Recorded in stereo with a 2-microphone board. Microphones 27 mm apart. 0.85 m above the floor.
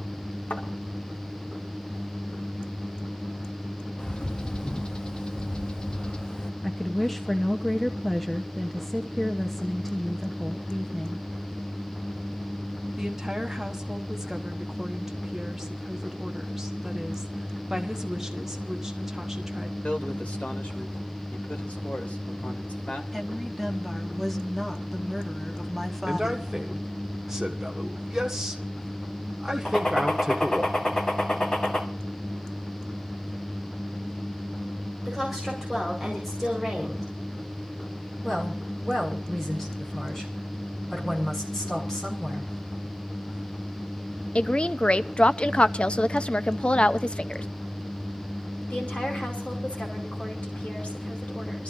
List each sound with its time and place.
0.5 s a thud: 65° left (ahead or behind), 4 m
4.0 s a bird: 35° left (ahead or behind), 0.9 m
6.6 s a woman speaking: 5° left (ahead or behind), 0.9 m
13.0 s a woman speaking: 10° right (ahead or behind), 1.1 m
19.8 s a man speaking: 65° left (ahead or behind), 3 m
23.1 s a woman speaking: 10° left (ahead or behind), 1.6 m
26.0 s a man speaking: 10° right (ahead or behind), 1.7 m
29.6 s a gunshot: 35° left (ahead or behind), 3 m
35.0 s a woman speaking: 10° left (ahead or behind), 5 m
38.2 s a woman speaking: 15° left (ahead or behind), 6.5 m
44.4 s a woman speaking: 45° left (ahead or behind), 0.5 m
48.7 s a woman speaking: 55° left (ahead or behind), 4.5 m